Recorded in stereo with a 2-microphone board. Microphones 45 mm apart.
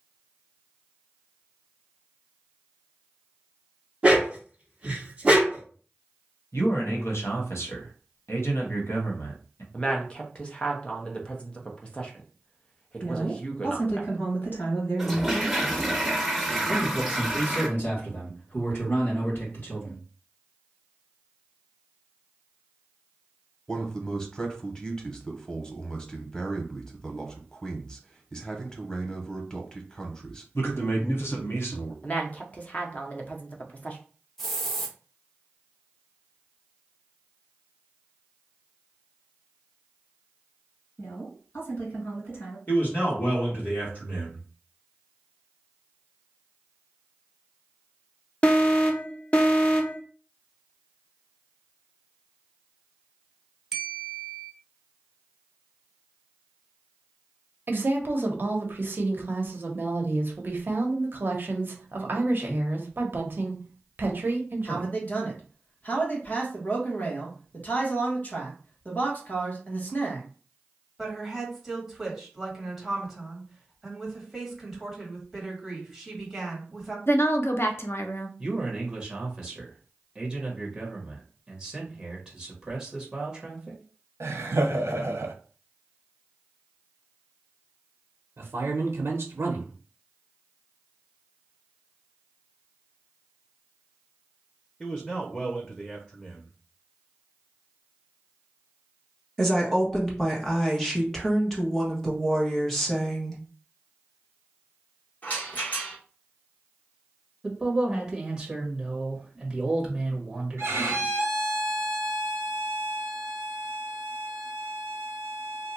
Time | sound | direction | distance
4.0 | a dog barking | 20° right (ahead or behind) | 1.0 m
6.5 | a man speaking | 75° left (ahead or behind) | 1.1 m
9.7 | a woman speaking | 25° left (ahead or behind) | 0.8 m
13.0 | a woman speaking | 50° left (ahead or behind) | 1.8 m
15.0 | a toilet flushing | centre (ahead or behind) | 1.8 m
16.7 | a man speaking | 40° left (ahead or behind) | 1.5 m
23.7 | a man speaking | 15° left (ahead or behind) | 0.9 m
30.6 | a man speaking | 60° left (ahead or behind) | 1.1 m
32.0 | a woman speaking | 30° left (ahead or behind) | 0.7 m
34.4 | a hiss | 10° left (ahead or behind) | 0.8 m
41.0 | a woman speaking | 55° left (ahead or behind) | 1.9 m
42.7 | a man speaking | 40° left (ahead or behind) | 1.4 m
48.4 | an alarm | 25° left (ahead or behind) | 0.7 m
53.7 | a bell | 5° left (ahead or behind) | 1.0 m
57.7 | a woman speaking | 45° right (ahead or behind) | 0.9 m
64.7 | a man speaking | 40° left (ahead or behind) | 1.2 m
71.0 | a woman speaking | centre (ahead or behind) | 1.7 m
77.1 | a woman speaking | 60° left (ahead or behind) | 0.6 m
78.4 | a man speaking | 10° right (ahead or behind) | 1.2 m
84.2 | laughter | 85° right | 1.0 m
88.4 | a man speaking | 70° right (ahead or behind) | 0.8 m
94.8 | a man speaking | 10° left (ahead or behind) | 0.6 m
99.4 | a woman speaking | 10° left (ahead or behind) | 1.1 m
105.2 | a rattle | 40° left (ahead or behind) | 1.3 m
107.4 | a man speaking | 10° right (ahead or behind) | 1.3 m
110.6 | a violin | 65° right (ahead or behind) | 1.0 m